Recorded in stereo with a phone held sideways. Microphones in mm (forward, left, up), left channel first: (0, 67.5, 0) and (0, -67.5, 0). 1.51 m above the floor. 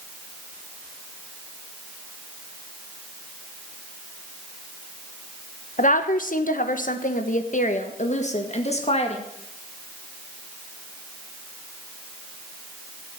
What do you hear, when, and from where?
5.8 s a woman speaking: 75° left (ahead or behind), 1.3 m; by 9.2 s 50° left (ahead or behind), 2 m